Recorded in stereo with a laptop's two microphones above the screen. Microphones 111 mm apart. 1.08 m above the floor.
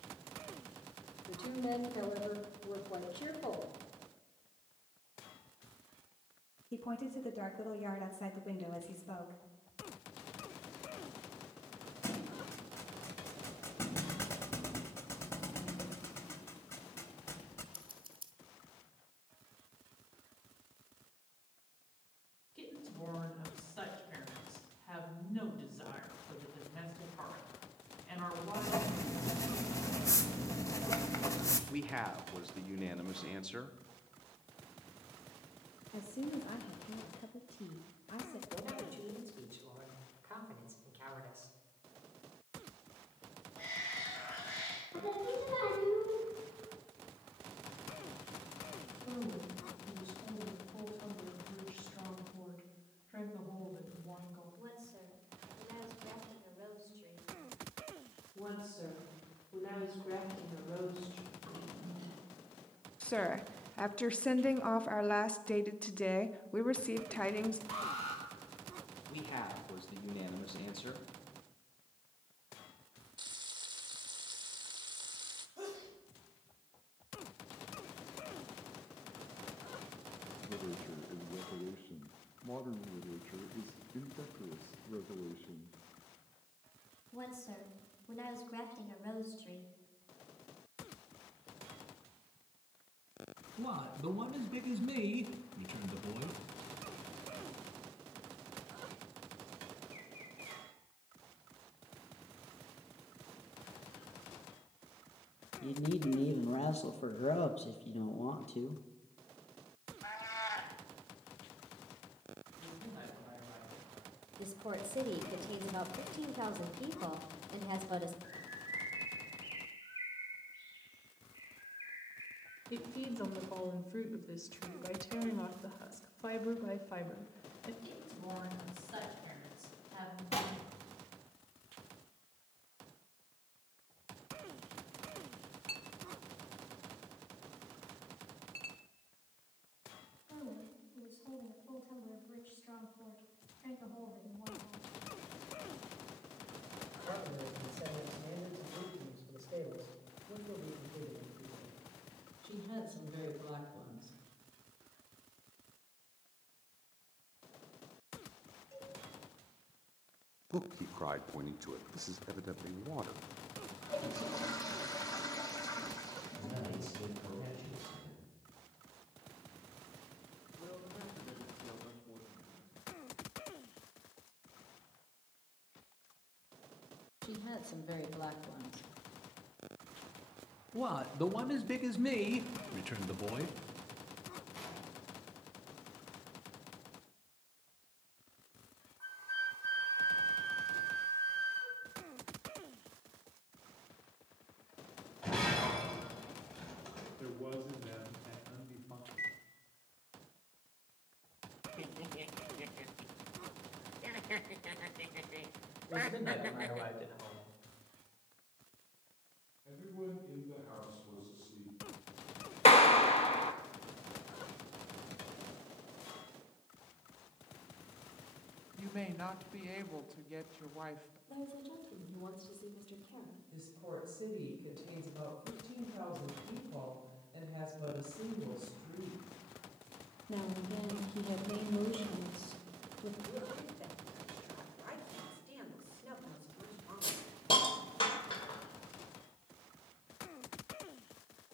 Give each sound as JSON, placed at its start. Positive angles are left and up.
{"t": 1.3, "sound": "a woman speaking", "side_deg": 45, "distance_m": 2.5}
{"t": 6.7, "sound": "a woman speaking", "side_deg": 70, "distance_m": 1.7}
{"t": 12.0, "sound": "a thud", "side_deg": 25, "distance_m": 1.0}
{"t": 17.7, "sound": "scissors", "side_deg": -50, "distance_m": 0.9}
{"t": 22.6, "sound": "a woman speaking", "side_deg": 5, "distance_m": 7.5}
{"t": 28.5, "sound": "writing", "side_deg": 30, "distance_m": 1.3}
{"t": 31.7, "sound": "a man speaking", "side_deg": -10, "distance_m": 0.6}
{"t": 35.9, "sound": "a woman speaking", "side_deg": 65, "distance_m": 1.0}
{"t": 38.5, "sound": "a man speaking", "side_deg": -20, "distance_m": 4.5}
{"t": 43.6, "sound": "a shout", "side_deg": 15, "distance_m": 5.5}
{"t": 44.9, "sound": "singing", "side_deg": 45, "distance_m": 5.0}
{"t": 49.0, "sound": "a woman speaking", "side_deg": 15, "distance_m": 6.5}
{"t": 54.6, "sound": "a woman speaking", "side_deg": -30, "distance_m": 5.0}
{"t": 58.4, "sound": "a woman speaking", "side_deg": 15, "distance_m": 4.5}
{"t": 61.3, "sound": "a drawer", "side_deg": -35, "distance_m": 4.5}
{"t": 63.0, "sound": "a woman speaking", "side_deg": 10, "distance_m": 0.6}
{"t": 67.7, "sound": "an alarm", "side_deg": 85, "distance_m": 4.5}
{"t": 69.1, "sound": "a man speaking", "side_deg": 55, "distance_m": 1.2}
{"t": 73.2, "sound": "frying", "side_deg": -45, "distance_m": 1.1}
{"t": 75.6, "sound": "a sneeze", "side_deg": -35, "distance_m": 4.0}
{"t": 80.5, "sound": "a man speaking", "side_deg": 15, "distance_m": 0.8}
{"t": 87.1, "sound": "a woman speaking", "side_deg": 25, "distance_m": 1.5}
{"t": 93.6, "sound": "a man speaking", "side_deg": -60, "distance_m": 1.2}
{"t": 99.9, "sound": "a bird", "side_deg": 75, "distance_m": 2.0}
{"t": 105.6, "sound": "a man speaking", "side_deg": 80, "distance_m": 0.7}
{"t": 110.0, "sound": "a cat meowing", "side_deg": 30, "distance_m": 1.2}
{"t": 112.6, "sound": "a man speaking", "side_deg": -30, "distance_m": 7.5}
{"t": 114.4, "sound": "a woman speaking", "side_deg": -45, "distance_m": 1.4}
{"t": 118.2, "sound": "a bird", "side_deg": -30, "distance_m": 3.5}
{"t": 122.7, "sound": "a woman speaking", "side_deg": 30, "distance_m": 1.2}
{"t": 127.8, "sound": "a woman speaking", "side_deg": -40, "distance_m": 6.5}
{"t": 130.3, "sound": "knocking", "side_deg": 70, "distance_m": 1.9}
{"t": 135.7, "sound": "a clink", "side_deg": -60, "distance_m": 0.7}
{"t": 140.3, "sound": "a woman speaking", "side_deg": 20, "distance_m": 8.5}
{"t": 147.0, "sound": "a man speaking", "side_deg": -30, "distance_m": 5.0}
{"t": 152.4, "sound": "a woman speaking", "side_deg": -45, "distance_m": 4.0}
{"t": 158.7, "sound": "a cowbell", "side_deg": -25, "distance_m": 3.5}
{"t": 160.5, "sound": "a man speaking", "side_deg": -35, "distance_m": 0.5}
{"t": 163.8, "sound": "a toilet flushing", "side_deg": 30, "distance_m": 0.7}
{"t": 166.4, "sound": "a man speaking", "side_deg": -35, "distance_m": 6.5}
{"t": 170.6, "sound": "a man speaking", "side_deg": 20, "distance_m": 3.0}
{"t": 177.2, "sound": "a woman speaking", "side_deg": 40, "distance_m": 1.7}
{"t": 180.7, "sound": "a man speaking", "side_deg": 0, "distance_m": 0.6}
{"t": 184.6, "sound": "knocking", "side_deg": 0, "distance_m": 5.5}
{"t": 189.0, "sound": "a flute", "side_deg": 20, "distance_m": 7.5}
{"t": 195.2, "sound": "breaking glass", "side_deg": 5, "distance_m": 4.5}
{"t": 197.2, "sound": "a man speaking", "side_deg": -15, "distance_m": 2.0}
{"t": 199.1, "sound": "a microwave", "side_deg": 20, "distance_m": 1.3}
{"t": 201.8, "sound": "laughter", "side_deg": -15, "distance_m": 1.1}
{"t": 205.9, "sound": "a man speaking", "side_deg": 20, "distance_m": 3.5}
{"t": 209.7, "sound": "a man speaking", "side_deg": -20, "distance_m": 8.0}
{"t": 212.7, "sound": "a clap", "side_deg": 70, "distance_m": 1.0}
{"t": 218.8, "sound": "a woman speaking", "side_deg": -5, "distance_m": 1.2}
{"t": 221.3, "sound": "a woman speaking", "side_deg": 50, "distance_m": 3.0}
{"t": 223.5, "sound": "a woman speaking", "side_deg": -45, "distance_m": 6.0}
{"t": 230.3, "sound": "a woman speaking", "side_deg": 55, "distance_m": 1.9}
{"t": 233.3, "sound": "a woman speaking", "side_deg": -15, "distance_m": 4.5}
{"t": 237.0, "sound": "a hiss", "side_deg": 50, "distance_m": 2.5}